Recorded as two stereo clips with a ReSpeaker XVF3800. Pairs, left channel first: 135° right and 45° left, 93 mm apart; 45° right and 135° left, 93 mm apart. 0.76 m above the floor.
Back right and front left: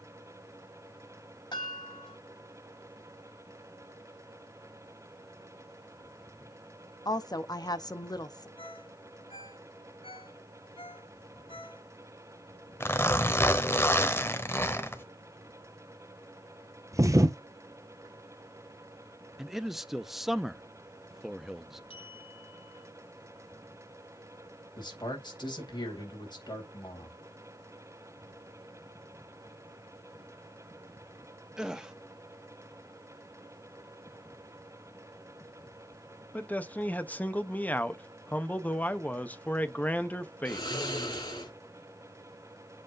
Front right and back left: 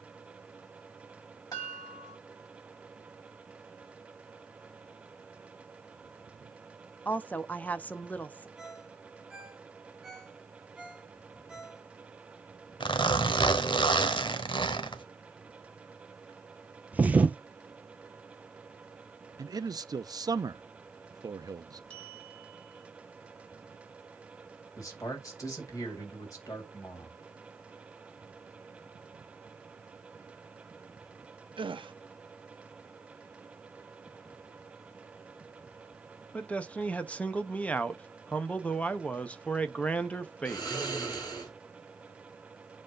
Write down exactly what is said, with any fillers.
Also, I have some little And it is still summer, Thorhild's. The sparks disappeared into its dark maw. Ugh. But destiny had singled me out, humble though I was, for a grander fate.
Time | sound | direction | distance
1.5 | a chime | 95° right | 5 m
7.0 | a woman speaking | 115° right | 0.5 m
8.6 | a ringtone | 140° right | 3 m
12.8 | a zipper | 70° right | 1.0 m
16.9 | a thud | 70° left | 0.9 m
19.4 | a man speaking | 130° left | 0.5 m
21.9 | a bell | 125° right | 2.5 m
24.8 | a man speaking | 100° right | 3.5 m
31.6 | a gasp | 125° left | 0.8 m
36.3 | a man speaking | 95° right | 0.7 m
40.5 | snoring | 95° right | 5.5 m